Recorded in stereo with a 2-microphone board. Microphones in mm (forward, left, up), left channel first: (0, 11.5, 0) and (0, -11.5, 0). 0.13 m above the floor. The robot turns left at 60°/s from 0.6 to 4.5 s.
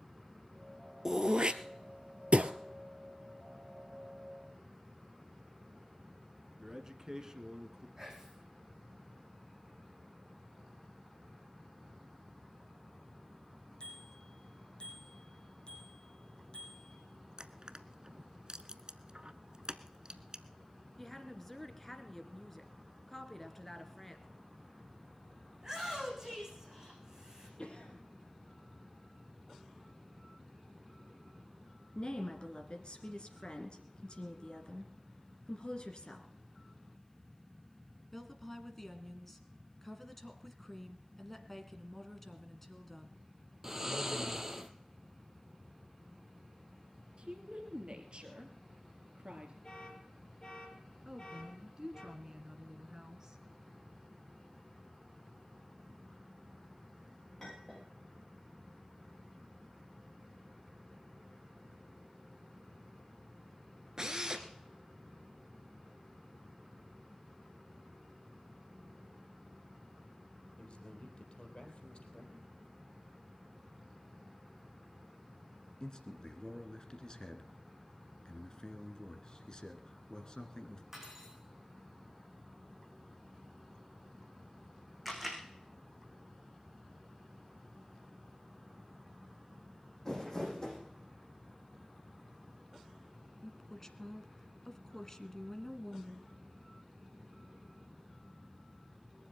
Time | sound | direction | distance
1.1 | throat clearing | 20° right (ahead or behind) | 0.8 m
6.6 | a man speaking | 30° right (ahead or behind) | 1.3 m
8.0 | whispering | 20° right (ahead or behind) | 6.5 m
13.8 | a bicycle bell | 45° left (ahead or behind) | 4.5 m
17.4 | crushing | 40° right (ahead or behind) | 0.7 m
21.0 | a woman speaking | 10° left (ahead or behind) | 1.8 m
25.6 | a shout | 25° right (ahead or behind) | 8.5 m
27.6 | a cough | 50° left (ahead or behind) | 4 m
31.9 | a woman speaking | 45° left (ahead or behind) | 2.0 m
38.1 | a woman speaking | 10° left (ahead or behind) | 1.5 m
43.6 | snoring | 20° right (ahead or behind) | 1.2 m
47.2 | a woman speaking | 50° right (ahead or behind) | 2.5 m
49.6 | an alarm | 40° left (ahead or behind) | 5 m
51.0 | a woman speaking | 25° right (ahead or behind) | 1.3 m
57.4 | a clink | 15° left (ahead or behind) | 9 m
64.0 | a drill | 30° right (ahead or behind) | 1.7 m
70.6 | a man speaking | 50° left (ahead or behind) | 3.5 m
75.8 | a man speaking | 35° left (ahead or behind) | 1.6 m
80.9 | cutlery clinking | 20° right (ahead or behind) | 4.5 m
85.0 | a camera shutter | centre (ahead or behind) | 5 m
90.0 | crumpling | 20° left (ahead or behind) | 8 m
93.4 | a woman speaking | 20° left (ahead or behind) | 1.1 m